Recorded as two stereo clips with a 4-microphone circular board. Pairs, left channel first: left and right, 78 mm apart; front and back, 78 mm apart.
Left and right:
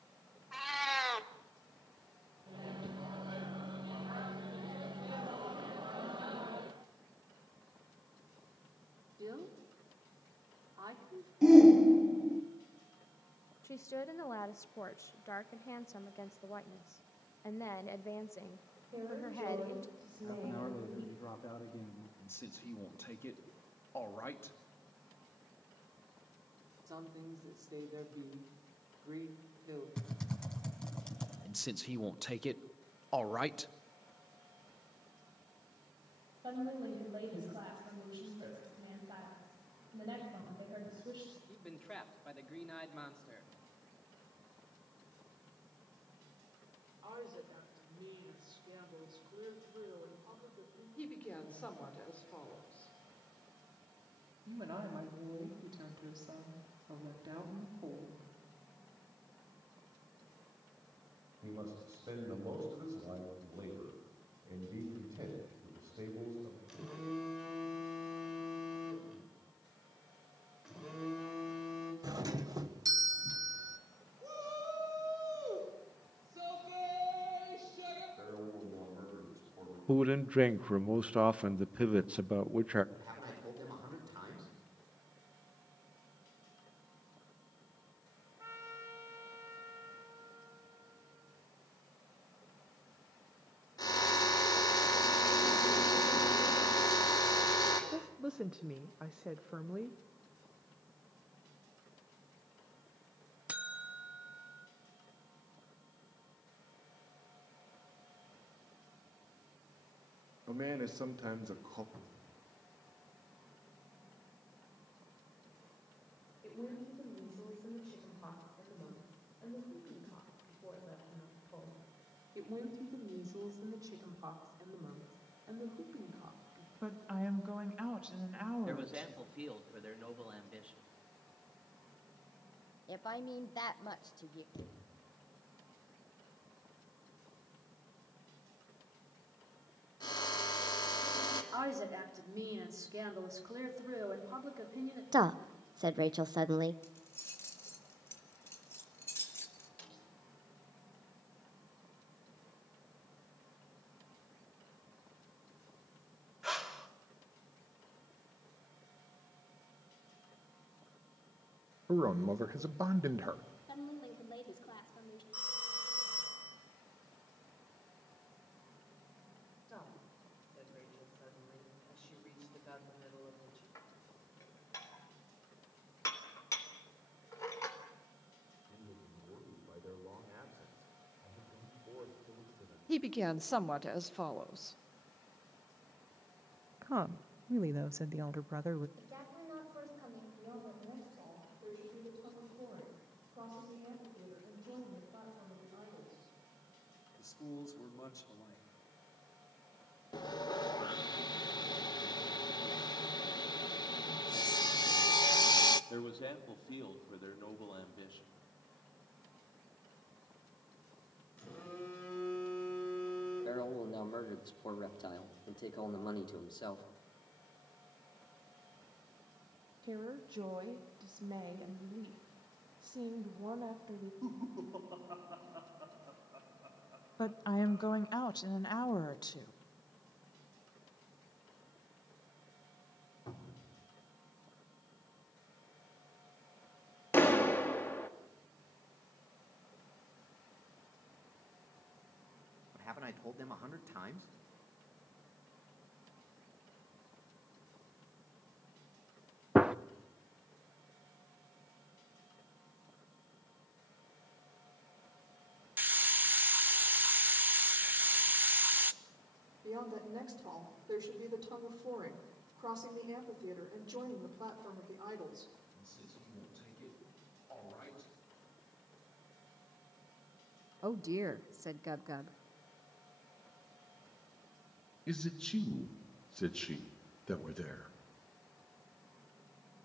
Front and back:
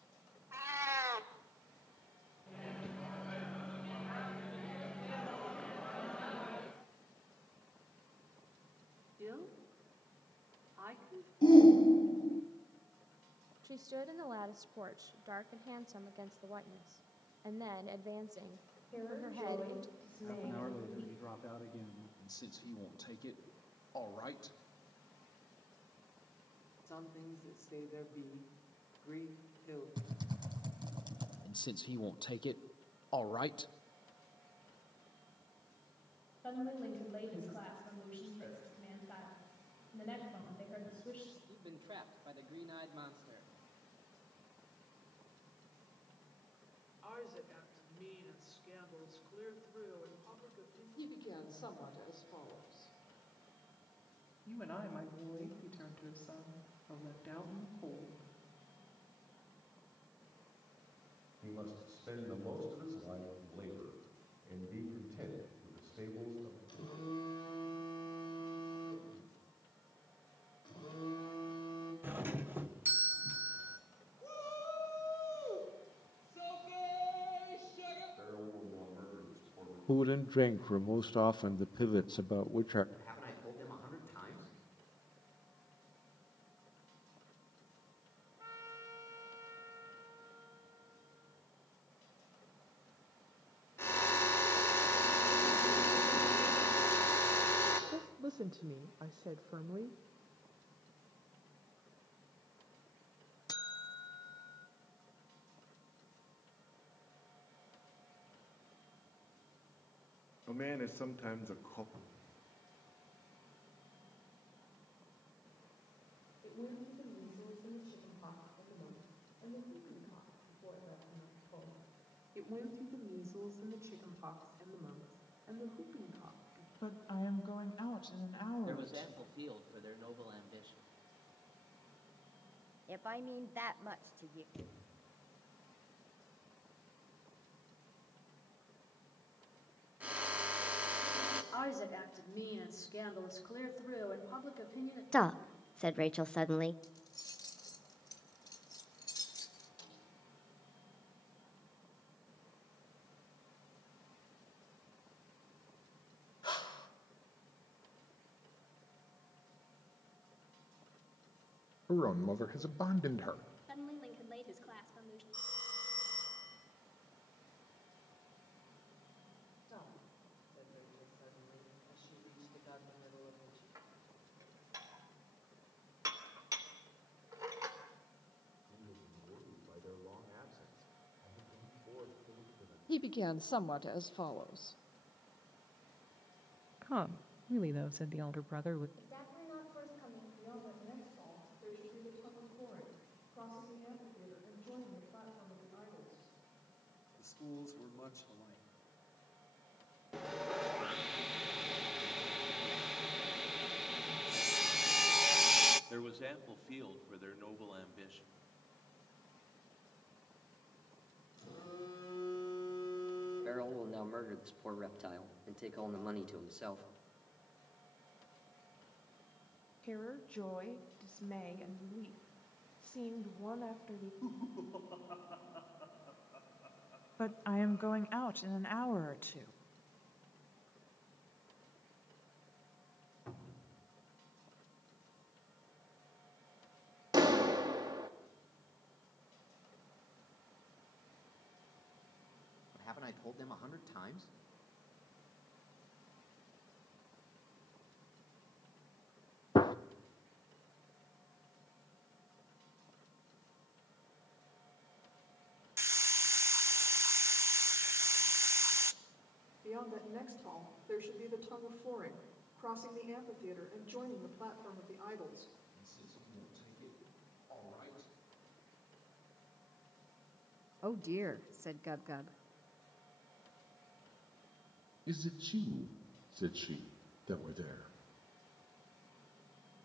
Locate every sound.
0.5 s a cat meowing: 175° right, 1.1 m
2.5 s a microwave: 80° right, 1.2 m
9.2 s a woman speaking: 120° right, 3.5 m
11.4 s a shout: 5° right, 1.8 m
13.6 s a woman speaking: 140° left, 1.2 m
18.9 s a woman speaking: 75° right, 5 m
20.2 s a man speaking: 60° left, 1.9 m
22.2 s a man speaking: 35° left, 2 m
26.9 s a man speaking: 55° right, 3.5 m
30.0 s typing on a keyboard: 170° left, 4 m
31.4 s a man speaking: straight ahead, 0.7 m
36.4 s a woman speaking: 70° right, 6 m
41.5 s a man speaking: 170° left, 3 m
47.0 s a woman speaking: 95° right, 5 m
51.0 s a woman speaking: 20° left, 4 m
54.5 s a woman speaking: 70° right, 3.5 m
61.4 s a man speaking: 110° right, 6 m
66.7 s a phone buzzing: 5° right, 5 m
72.0 s a doorbell: 120° right, 1.2 m
74.2 s a shout: 55° right, 5 m
78.2 s a man speaking: 125° right, 7 m
79.9 s a man speaking: 15° right, 0.7 m
82.9 s a man speaking: 60° right, 6 m
88.4 s a trumpet: 140° right, 3 m
93.8 s a drill: 55° left, 5 m
97.9 s a woman speaking: 165° right, 0.8 m
103.5 s a buzzer: 20° right, 0.9 m
110.5 s a man speaking: 60° right, 1.8 m
111.9 s a cupboard door: 145° right, 4 m
116.4 s a woman speaking: 10° left, 6.5 m
122.3 s a woman speaking: 130° right, 4 m
126.8 s a woman speaking: 15° right, 1.8 m
128.7 s a man speaking: 165° right, 3 m
132.9 s a woman speaking: 120° left, 0.8 m
134.5 s a thud: 85° left, 3 m
140.0 s a drill: 110° left, 3 m
141.5 s a woman speaking: 45° right, 4 m
145.1 s a woman speaking: 75° right, 0.9 m
146.8 s keys jangling: 35° left, 1.8 m
149.8 s a snare drum: 20° left, 6.5 m
156.4 s breathing: 5° right, 1.7 m
161.9 s a man speaking: 45° right, 1.1 m
163.7 s a woman speaking: 90° left, 3.5 m
165.3 s a phone ringing: 15° right, 8.5 m
169.7 s a woman speaking: 10° left, 7 m
173.8 s dishes clattering: 140° left, 3.5 m
178.7 s a man speaking: 145° right, 6 m
182.9 s a woman speaking: straight ahead, 0.8 m
186.8 s a woman speaking: 115° right, 0.5 m
189.0 s a woman speaking: 45° right, 7 m
190.4 s a woman speaking: 70° right, 7.5 m
197.2 s a man speaking: 50° left, 3 m
200.1 s sawing: 95° left, 0.6 m
205.9 s a man speaking: 90° left, 2 m
211.4 s a phone buzzing: 20° left, 7 m
213.4 s a man speaking: 100° left, 2.5 m
219.8 s a woman speaking: 75° right, 2.5 m
224.2 s laughter: 50° right, 3 m
227.2 s a woman speaking: 65° left, 0.9 m
233.3 s a cupboard door: 75° left, 3.5 m
237.1 s a clap: 150° left, 1.6 m
242.7 s a man speaking: 35° right, 1.7 m
249.6 s a gunshot: 15° right, 0.5 m
255.8 s a hiss: 145° right, 0.6 m
259.6 s a woman speaking: 115° right, 3.5 m
265.7 s a man speaking: 15° left, 7 m
270.8 s a woman speaking: 130° right, 0.7 m
275.1 s a man speaking: 170° left, 1.6 m